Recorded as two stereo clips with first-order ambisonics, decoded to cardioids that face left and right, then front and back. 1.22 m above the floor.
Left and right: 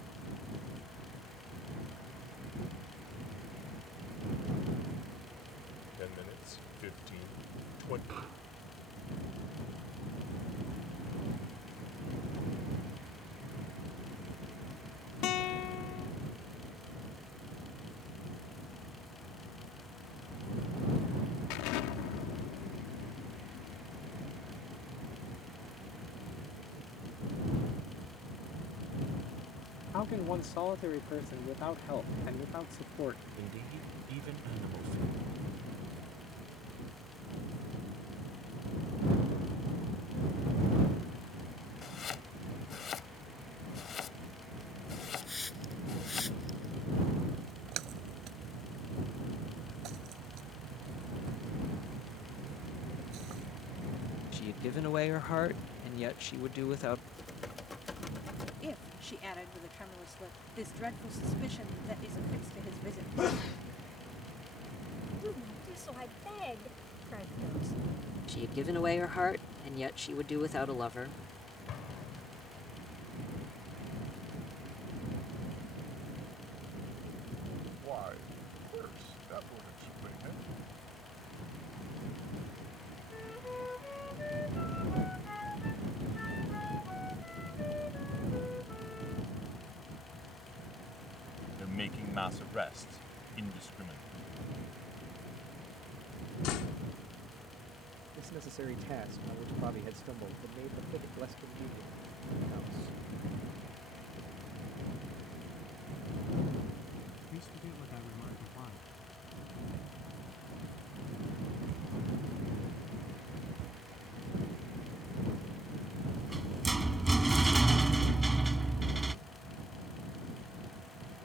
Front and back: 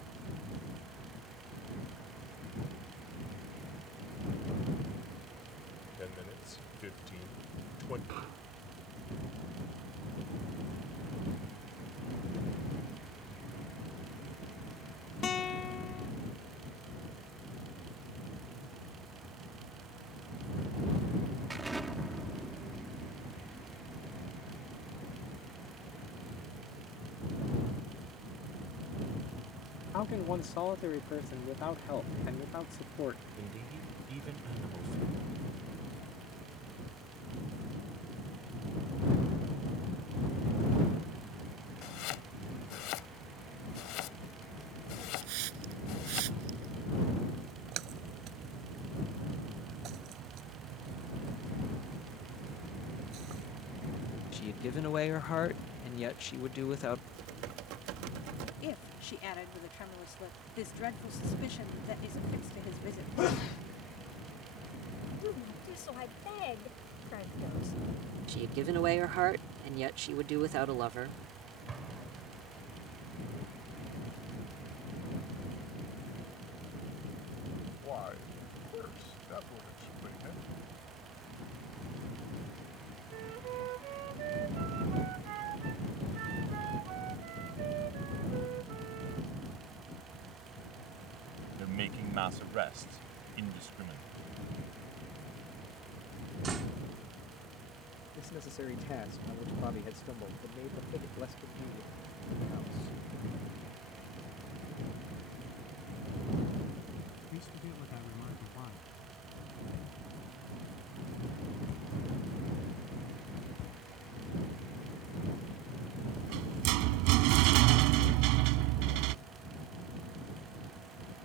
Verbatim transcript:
ten minutes, fifteen, twenty. How can one solitary person without help and without support? Indeed, even animal food. She had given away her heart, and yet she would do without. If, she added with a tremulous lip, this dreadful suspicion that is affixed to his visit. Do so, I beg, cried the ghost. She had given away her heart, and yet she would do without a lover. Why, of course, that would explain it. Making mass arrests indiscriminately. This necessary task on which Bobby had stumbled had made the picket less convenient in the house. Please forget what that remark implied.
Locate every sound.
6.0 s a man speaking: 75° left
8.1 s knocking: 150° right
15.2 s a guitar: 60° left
21.5 s an explosion: 100° left
29.9 s a man speaking: 45° left
33.4 s a man speaking: 115° right
41.8 s chopping: 30° left
45.2 s a hiss: 170° left
47.3 s a splash: 135° right
54.3 s a man speaking: 55° left
57.1 s typing on a keyboard: 165° left
58.6 s a woman speaking: 10° left
63.2 s a sneeze: 30° left
65.2 s a woman speaking: 5° left
68.3 s a man speaking: 165° left
71.7 s an explosion: 115° left
77.7 s a man speaking: 50° right
83.1 s a flute: 170° left
91.6 s a man speaking: 175° left
96.4 s a door slam: 115° left
98.2 s a man speaking: 50° right
107.3 s a man speaking: 35° left
109.7 s a thud: 45° right
116.1 s a rattle: 175° right